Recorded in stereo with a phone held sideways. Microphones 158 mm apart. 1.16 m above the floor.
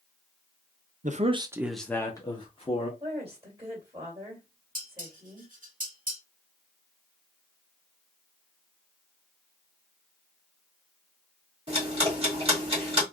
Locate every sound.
1.0 s a man speaking: 55° right (ahead or behind), 0.6 m; by 2.9 s 40° left (ahead or behind), 1.4 m
3.0 s a woman speaking: 40° right (ahead or behind), 2.5 m
4.8 s dishes clattering: 60° right (ahead or behind), 2.0 m
11.7 s ticking: 35° right (ahead or behind), 2 m